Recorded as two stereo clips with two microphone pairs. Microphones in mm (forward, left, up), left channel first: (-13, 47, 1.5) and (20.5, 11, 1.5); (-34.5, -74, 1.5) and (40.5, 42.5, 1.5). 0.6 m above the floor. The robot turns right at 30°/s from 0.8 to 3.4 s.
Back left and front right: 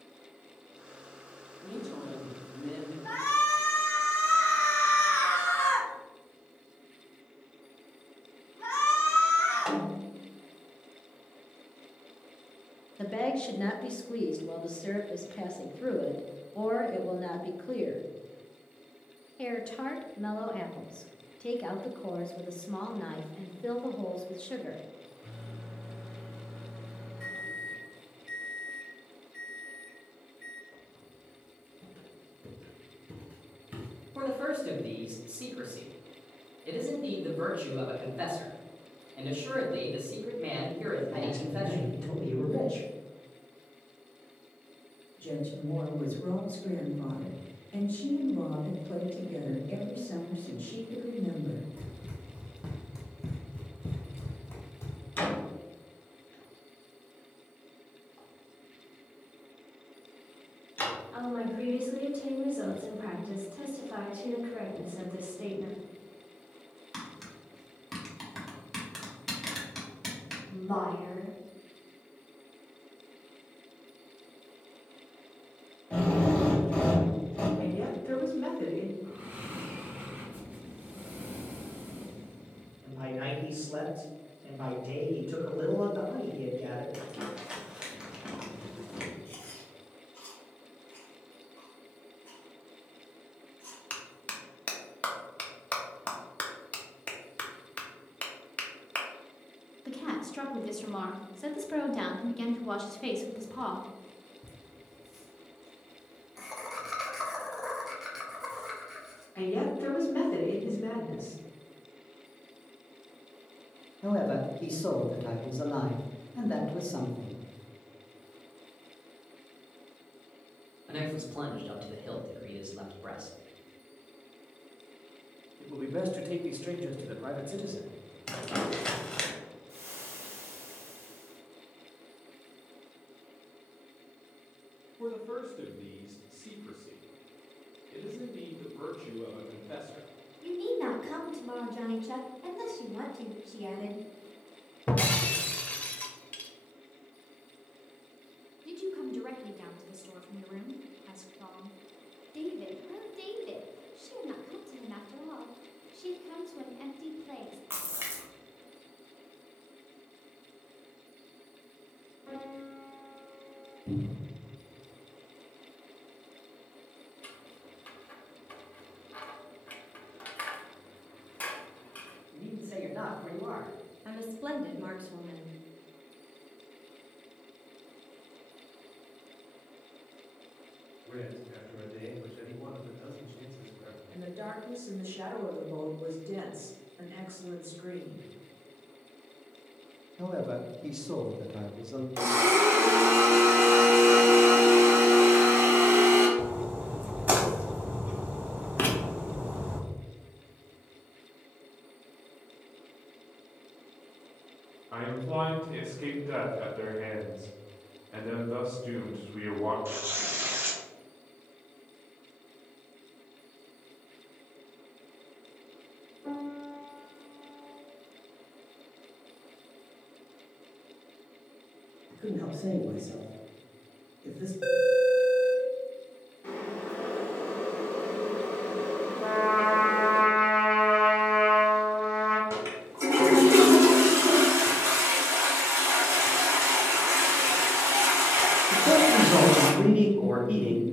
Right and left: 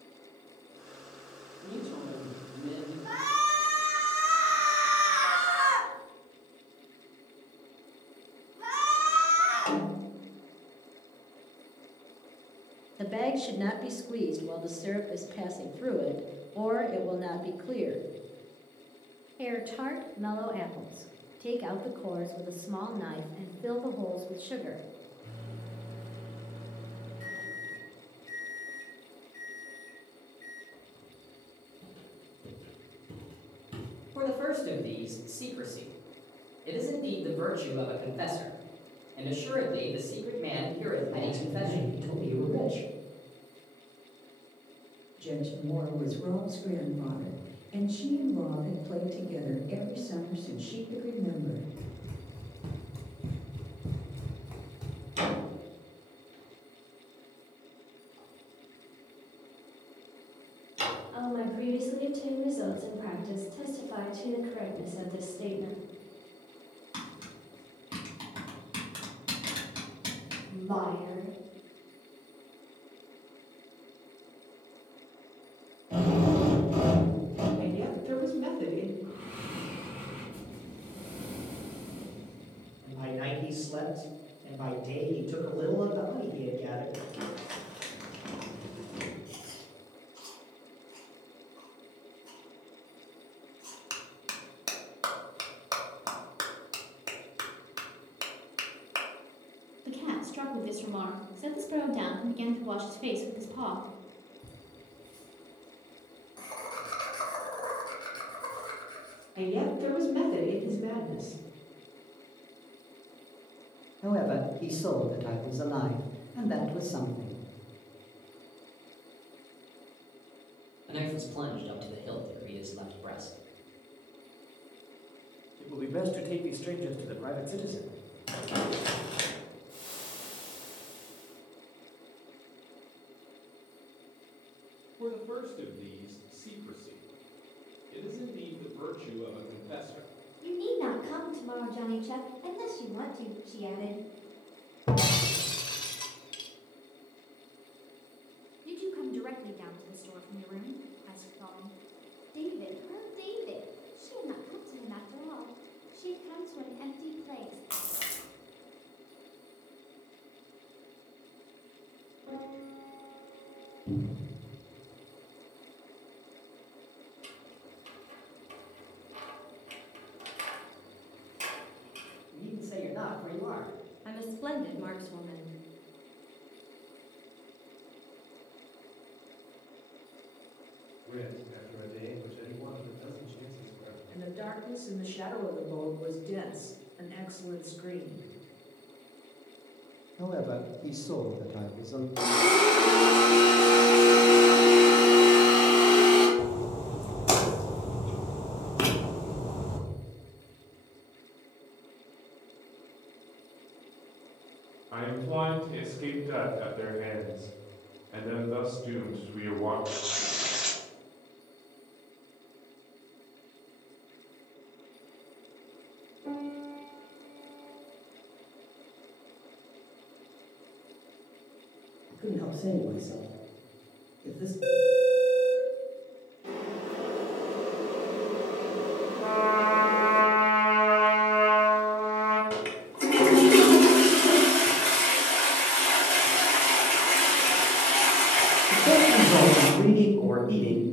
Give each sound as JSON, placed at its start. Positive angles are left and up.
{"t": 1.6, "sound": "a woman speaking", "azimuth_deg": 40, "distance_m": 1.1}
{"t": 3.0, "sound": "a shout", "azimuth_deg": 115, "distance_m": 1.2}
{"t": 9.7, "sound": "a snare drum", "azimuth_deg": -125, "distance_m": 0.7}
{"t": 13.0, "sound": "a woman speaking", "azimuth_deg": 140, "distance_m": 0.6}
{"t": 19.4, "sound": "a woman speaking", "azimuth_deg": 120, "distance_m": 0.5}
{"t": 25.2, "sound": "a microwave", "azimuth_deg": 60, "distance_m": 1.8}
{"t": 30.7, "sound": "a squeak", "azimuth_deg": 10, "distance_m": 1.0}
{"t": 34.1, "sound": "a man speaking", "azimuth_deg": -5, "distance_m": 1.5}
{"t": 41.1, "sound": "a man speaking", "azimuth_deg": 70, "distance_m": 1.8}
{"t": 45.2, "sound": "a woman speaking", "azimuth_deg": 140, "distance_m": 1.4}
{"t": 51.8, "sound": "running footsteps", "azimuth_deg": 5, "distance_m": 1.7}
{"t": 55.2, "sound": "a door slam", "azimuth_deg": 85, "distance_m": 1.0}
{"t": 61.1, "sound": "a woman speaking", "azimuth_deg": 5, "distance_m": 2.0}
{"t": 66.9, "sound": "tapping", "azimuth_deg": 50, "distance_m": 1.3}
{"t": 70.5, "sound": "a woman speaking", "azimuth_deg": 115, "distance_m": 2.0}
{"t": 75.9, "sound": "a drill", "azimuth_deg": 70, "distance_m": 1.5}
{"t": 77.6, "sound": "a woman speaking", "azimuth_deg": 95, "distance_m": 1.7}
{"t": 79.0, "sound": "breathing", "azimuth_deg": -15, "distance_m": 1.0}
{"t": 82.8, "sound": "a man speaking", "azimuth_deg": 10, "distance_m": 1.9}
{"t": 86.9, "sound": "crumpling", "azimuth_deg": -20, "distance_m": 1.1}
{"t": 89.2, "sound": "chewing", "azimuth_deg": 105, "distance_m": 1.4}
{"t": 93.9, "sound": "a clap", "azimuth_deg": 100, "distance_m": 0.8}
{"t": 99.8, "sound": "a woman speaking", "azimuth_deg": 55, "distance_m": 0.8}
{"t": 104.4, "sound": "laughter", "azimuth_deg": -125, "distance_m": 1.2}
{"t": 109.3, "sound": "a woman speaking", "azimuth_deg": 95, "distance_m": 1.2}
{"t": 114.0, "sound": "a man speaking", "azimuth_deg": 165, "distance_m": 0.7}
{"t": 120.9, "sound": "a man speaking", "azimuth_deg": 15, "distance_m": 1.2}
{"t": 125.6, "sound": "a man speaking", "azimuth_deg": -60, "distance_m": 0.7}
{"t": 128.3, "sound": "crumpling", "azimuth_deg": -160, "distance_m": 0.9}
{"t": 129.7, "sound": "frying", "azimuth_deg": -70, "distance_m": 0.9}
{"t": 135.0, "sound": "a man speaking", "azimuth_deg": 50, "distance_m": 0.7}
{"t": 140.4, "sound": "a woman speaking", "azimuth_deg": -130, "distance_m": 1.2}
{"t": 144.9, "sound": "breaking glass", "azimuth_deg": -175, "distance_m": 0.5}
{"t": 148.7, "sound": "a woman speaking", "azimuth_deg": 0, "distance_m": 0.6}
{"t": 152.3, "sound": "a woman speaking", "azimuth_deg": -150, "distance_m": 0.7}
{"t": 157.7, "sound": "a splash", "azimuth_deg": -75, "distance_m": 0.9}
{"t": 162.3, "sound": "a piano", "azimuth_deg": 30, "distance_m": 1.8}
{"t": 163.9, "sound": "a cupboard door", "azimuth_deg": -55, "distance_m": 1.5}
{"t": 167.2, "sound": "scissors", "azimuth_deg": 80, "distance_m": 0.6}
{"t": 172.3, "sound": "a man speaking", "azimuth_deg": -75, "distance_m": 1.6}
{"t": 174.1, "sound": "a woman speaking", "azimuth_deg": -55, "distance_m": 0.7}
{"t": 181.1, "sound": "a man speaking", "azimuth_deg": 90, "distance_m": 2.0}
{"t": 184.1, "sound": "a woman speaking", "azimuth_deg": -50, "distance_m": 1.2}
{"t": 190.2, "sound": "a man speaking", "azimuth_deg": -110, "distance_m": 0.6}
{"t": 192.2, "sound": "a blender", "azimuth_deg": -70, "distance_m": 1.1}
{"t": 196.4, "sound": "a splash", "azimuth_deg": -90, "distance_m": 1.0}
{"t": 198.8, "sound": "writing", "azimuth_deg": 170, "distance_m": 0.7}
{"t": 204.9, "sound": "a man speaking", "azimuth_deg": 5, "distance_m": 0.9}
{"t": 209.8, "sound": "tearing paper", "azimuth_deg": -30, "distance_m": 0.8}
{"t": 216.2, "sound": "a piano", "azimuth_deg": 50, "distance_m": 1.2}
{"t": 222.1, "sound": "a man speaking", "azimuth_deg": -50, "distance_m": 1.4}
{"t": 224.6, "sound": "a phone ringing", "azimuth_deg": 25, "distance_m": 0.7}
{"t": 226.4, "sound": "boiling", "azimuth_deg": 90, "distance_m": 2.0}
{"t": 229.2, "sound": "a trumpet", "azimuth_deg": -170, "distance_m": 1.2}
{"t": 232.5, "sound": "a toilet flushing", "azimuth_deg": -45, "distance_m": 1.5}
{"t": 238.7, "sound": "a man speaking", "azimuth_deg": -70, "distance_m": 1.0}